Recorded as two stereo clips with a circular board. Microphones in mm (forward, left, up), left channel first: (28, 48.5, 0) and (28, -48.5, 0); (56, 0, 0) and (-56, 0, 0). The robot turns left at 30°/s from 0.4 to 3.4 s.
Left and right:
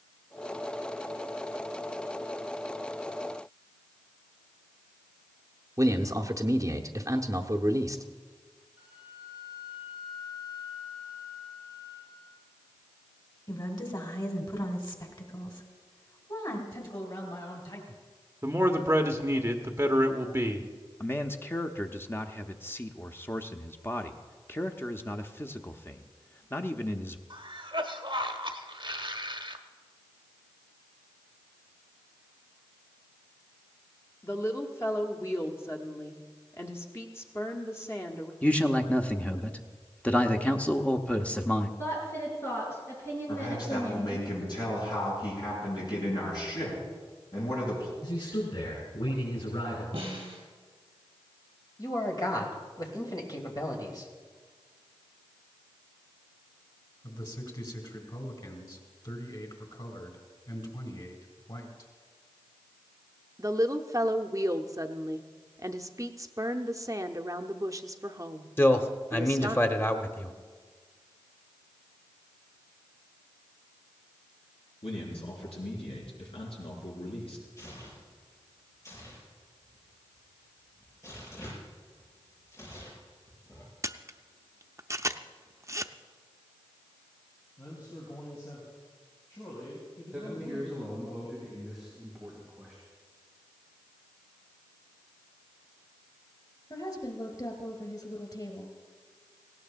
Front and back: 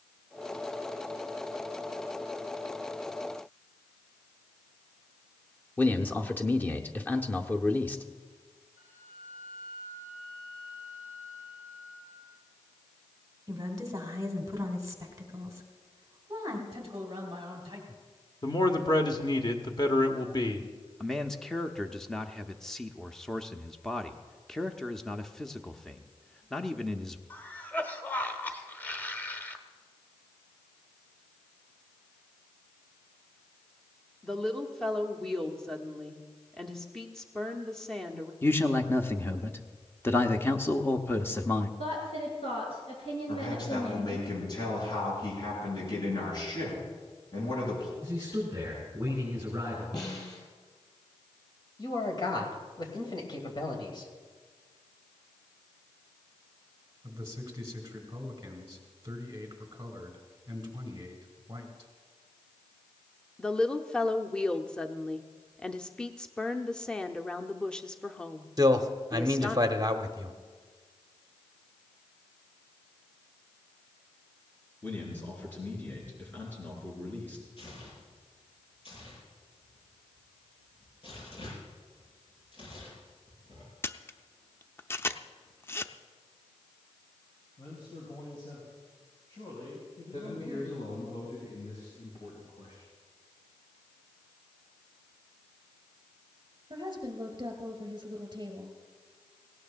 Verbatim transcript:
Williams offered to mediate if Antonov were released. He rubbed his eyes and put on his spectacles. Why? Tentacle around my arm tighten. The more the bread is needed, the better it will be. A man's character does not have its seat or source in his body. Character is not a physical thing, not even in his... The little fellow wheeled suddenly, and his feet spurned the sand around. You shall lack nothing, Herbert, that either counsel or purse of mine. Thought fitted thought, opinion Perhaps that will make him tell how he happened to get in our ship, and what are the... As he stood there, waiting his arrival. You are a god, with infinite capabilities. Of the sixty-six Republicans, thirty-eight were colored, and twenty-eight white. The little fellow wheeled suddenly, and his feet spurned the sand around the bushes for home. Still, I mean to fight it out with you. Williams offered to mediate if Antonov were released. Mister Gorney said, surely you seven years alone voted in this important question. Her husband looked up over his little table.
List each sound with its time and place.
5.8 s a man speaking: 65° right, 0.9 m
8.8 s a flute: 10° right, 5 m
13.5 s a woman speaking: 125° left, 2.5 m
16.7 s a man speaking: 125° left, 2 m
18.4 s a man speaking: 30° right, 1.2 m
21.0 s a man speaking: 80° left, 0.7 m
27.3 s a cough: 70° right, 1.2 m
34.2 s a woman speaking: 80° left, 1.3 m
38.4 s a man speaking: 35° left, 0.9 m
41.8 s a woman speaking: 30° left, 7 m
43.3 s a man speaking: 50° left, 7 m
48.0 s a man speaking: 110° left, 4.5 m
49.9 s a snare drum: 55° right, 4 m
51.8 s a man speaking: 45° left, 2.5 m
57.0 s a man speaking: 125° left, 3 m
63.4 s a woman speaking: 75° right, 0.8 m
68.6 s a man speaking: 145° left, 0.9 m
74.8 s a man speaking: 75° left, 5 m
77.6 s tearing paper: 30° left, 7.5 m
83.8 s a camera shutter: 55° right, 0.5 m
87.6 s a man speaking: 45° left, 3.5 m
90.1 s a man speaking: straight ahead, 3.5 m
96.7 s a woman speaking: 135° left, 2.5 m